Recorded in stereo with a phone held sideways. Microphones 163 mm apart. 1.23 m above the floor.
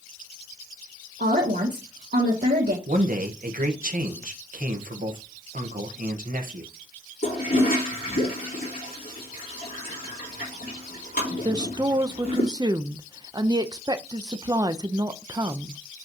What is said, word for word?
All at once, on the third day... One day, a great change came for both uncle and nephew. The stores were consumed, and the expected supplies had not come.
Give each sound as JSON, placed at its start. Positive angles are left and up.
{"t": 1.2, "sound": "a woman speaking", "side_deg": -85, "distance_m": 2.0}
{"t": 2.9, "sound": "a man speaking", "side_deg": -65, "distance_m": 1.1}
{"t": 7.2, "sound": "a toilet flushing", "side_deg": 75, "distance_m": 4.0}
{"t": 11.4, "sound": "a woman speaking", "side_deg": -25, "distance_m": 0.6}